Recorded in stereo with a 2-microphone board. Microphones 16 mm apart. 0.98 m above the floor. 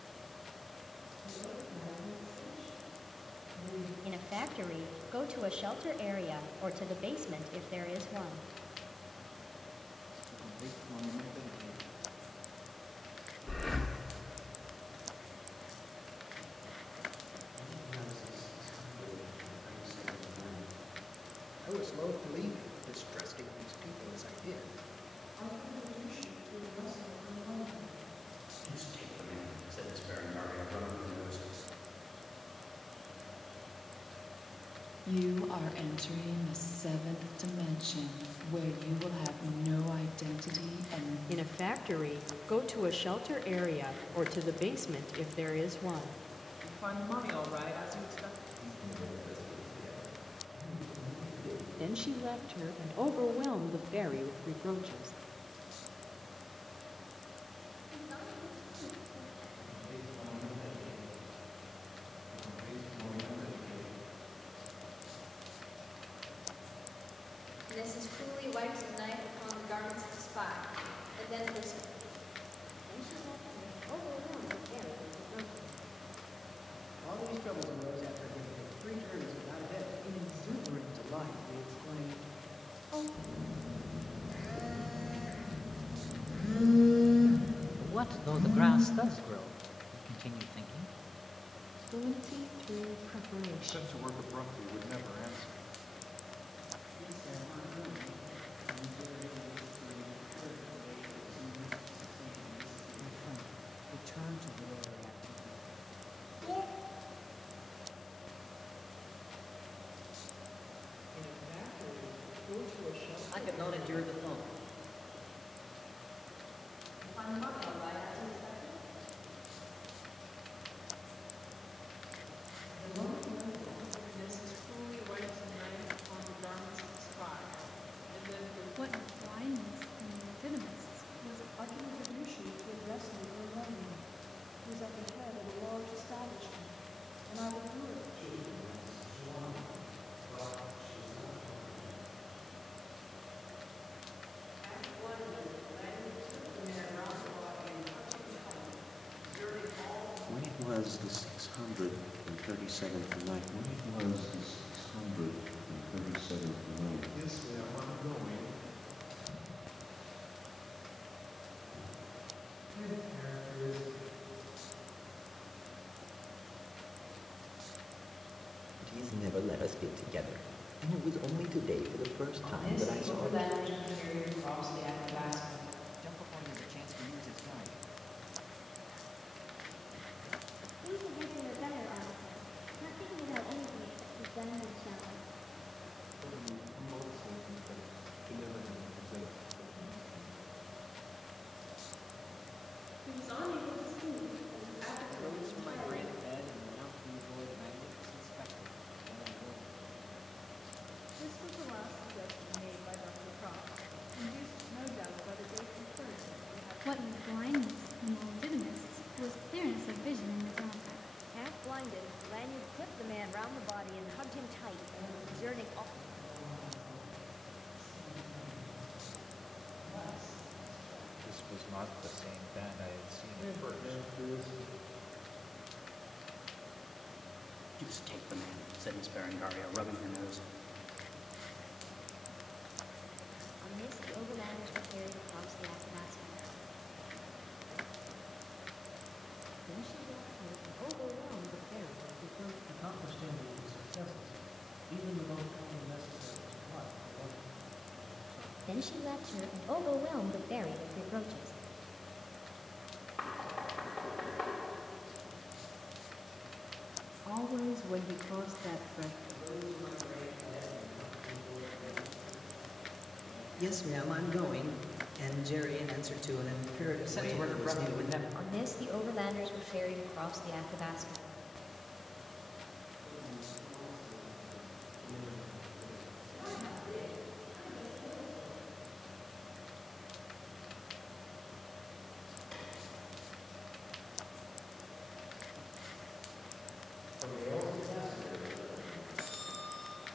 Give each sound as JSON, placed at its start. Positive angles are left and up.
{"t": 1.2, "sound": "a woman speaking", "side_deg": 40, "distance_m": 4.0}
{"t": 4.0, "sound": "a woman speaking", "side_deg": -70, "distance_m": 0.7}
{"t": 10.3, "sound": "a man speaking", "side_deg": 25, "distance_m": 1.5}
{"t": 13.5, "sound": "breathing", "side_deg": 20, "distance_m": 0.8}
{"t": 17.6, "sound": "a man speaking", "side_deg": 45, "distance_m": 3.0}
{"t": 21.6, "sound": "a man speaking", "side_deg": 15, "distance_m": 1.2}
{"t": 25.4, "sound": "a woman speaking", "side_deg": 45, "distance_m": 4.5}
{"t": 28.6, "sound": "a man speaking", "side_deg": 55, "distance_m": 4.0}
{"t": 35.1, "sound": "a woman speaking", "side_deg": 50, "distance_m": 0.9}
{"t": 41.3, "sound": "a woman speaking", "side_deg": 10, "distance_m": 0.6}
{"t": 46.6, "sound": "a woman speaking", "side_deg": 25, "distance_m": 1.8}
{"t": 48.4, "sound": "a man speaking", "side_deg": 70, "distance_m": 4.0}
{"t": 51.8, "sound": "a woman speaking", "side_deg": -55, "distance_m": 0.6}
{"t": 57.9, "sound": "a woman speaking", "side_deg": 70, "distance_m": 2.0}
{"t": 59.6, "sound": "a man speaking", "side_deg": 55, "distance_m": 5.0}
{"t": 62.3, "sound": "a man speaking", "side_deg": 40, "distance_m": 5.0}
{"t": 67.7, "sound": "a woman speaking", "side_deg": 55, "distance_m": 2.5}
{"t": 70.8, "sound": "tapping", "side_deg": 65, "distance_m": 2.5}
{"t": 72.9, "sound": "a woman speaking", "side_deg": 55, "distance_m": 2.5}
{"t": 77.0, "sound": "a man speaking", "side_deg": 65, "distance_m": 2.0}
{"t": 80.0, "sound": "a woman speaking", "side_deg": 55, "distance_m": 1.7}
{"t": 83.1, "sound": "a phone buzzing", "side_deg": 40, "distance_m": 1.2}
{"t": 87.8, "sound": "a man speaking", "side_deg": 45, "distance_m": 0.5}
{"t": 91.9, "sound": "a woman speaking", "side_deg": -15, "distance_m": 0.6}
{"t": 93.6, "sound": "a man speaking", "side_deg": 45, "distance_m": 1.0}
{"t": 97.0, "sound": "a man speaking", "side_deg": 75, "distance_m": 2.0}
{"t": 103.0, "sound": "a man speaking", "side_deg": 30, "distance_m": 0.8}
{"t": 106.4, "sound": "a child speaking", "side_deg": 15, "distance_m": 0.9}
{"t": 111.1, "sound": "a woman speaking", "side_deg": 35, "distance_m": 3.5}
{"t": 113.3, "sound": "a man speaking", "side_deg": 75, "distance_m": 1.4}
{"t": 117.0, "sound": "a woman speaking", "side_deg": 35, "distance_m": 2.5}
{"t": 122.8, "sound": "a woman speaking", "side_deg": 50, "distance_m": 4.5}
{"t": 124.1, "sound": "a woman speaking", "side_deg": 65, "distance_m": 2.5}
{"t": 128.8, "sound": "a woman speaking", "side_deg": 0, "distance_m": 0.8}
{"t": 131.6, "sound": "a woman speaking", "side_deg": 45, "distance_m": 1.0}
{"t": 138.1, "sound": "a man speaking", "side_deg": 65, "distance_m": 4.5}
{"t": 144.6, "sound": "a woman speaking", "side_deg": 65, "distance_m": 6.0}
{"t": 150.3, "sound": "a man speaking", "side_deg": 0, "distance_m": 0.8}
{"t": 153.5, "sound": "a man speaking", "side_deg": 40, "distance_m": 1.1}
{"t": 157.1, "sound": "a man speaking", "side_deg": 45, "distance_m": 1.5}
{"t": 159.1, "sound": "a splash", "side_deg": 65, "distance_m": 5.0}
{"t": 162.8, "sound": "a man speaking", "side_deg": 45, "distance_m": 5.0}
{"t": 168.8, "sound": "a man speaking", "side_deg": -60, "distance_m": 0.7}
{"t": 172.4, "sound": "a woman speaking", "side_deg": 75, "distance_m": 5.0}
{"t": 176.0, "sound": "a man speaking", "side_deg": 5, "distance_m": 0.9}
{"t": 180.8, "sound": "a woman speaking", "side_deg": 70, "distance_m": 1.2}
{"t": 186.2, "sound": "a man speaking", "side_deg": 20, "distance_m": 1.2}
{"t": 193.1, "sound": "a woman speaking", "side_deg": 30, "distance_m": 2.5}
{"t": 195.1, "sound": "a man speaking", "side_deg": 35, "distance_m": 1.0}
{"t": 201.2, "sound": "a woman speaking", "side_deg": 35, "distance_m": 0.9}
{"t": 206.8, "sound": "a woman speaking", "side_deg": 55, "distance_m": 0.6}
{"t": 211.3, "sound": "a woman speaking", "side_deg": 10, "distance_m": 0.5}
{"t": 214.8, "sound": "a woman speaking", "side_deg": 80, "distance_m": 5.0}
{"t": 221.2, "sound": "a man speaking", "side_deg": -60, "distance_m": 0.8}
{"t": 223.4, "sound": "a man speaking", "side_deg": 70, "distance_m": 1.4}
{"t": 227.8, "sound": "a man speaking", "side_deg": 25, "distance_m": 0.9}
{"t": 233.6, "sound": "a woman speaking", "side_deg": 10, "distance_m": 0.9}
{"t": 239.7, "sound": "a woman speaking", "side_deg": 10, "distance_m": 0.8}
{"t": 242.7, "sound": "a man speaking", "side_deg": -15, "distance_m": 1.1}
{"t": 248.7, "sound": "a woman speaking", "side_deg": -40, "distance_m": 0.7}
{"t": 253.2, "sound": "knocking", "side_deg": 85, "distance_m": 3.0}
{"t": 257.2, "sound": "a woman speaking", "side_deg": -5, "distance_m": 0.6}
{"t": 259.2, "sound": "a man speaking", "side_deg": 75, "distance_m": 4.0}
{"t": 263.6, "sound": "a man speaking", "side_deg": 10, "distance_m": 0.9}
{"t": 267.0, "sound": "a man speaking", "side_deg": 30, "distance_m": 1.8}
{"t": 268.4, "sound": "a woman speaking", "side_deg": -5, "distance_m": 1.0}
{"t": 273.0, "sound": "a man speaking", "side_deg": 65, "distance_m": 3.0}
{"t": 276.3, "sound": "a woman speaking", "side_deg": 60, "distance_m": 6.0}
{"t": 282.5, "sound": "a clap", "side_deg": 65, "distance_m": 4.0}
{"t": 287.2, "sound": "a man speaking", "side_deg": 55, "distance_m": 3.0}
{"t": 289.1, "sound": "a bell", "side_deg": 75, "distance_m": 3.0}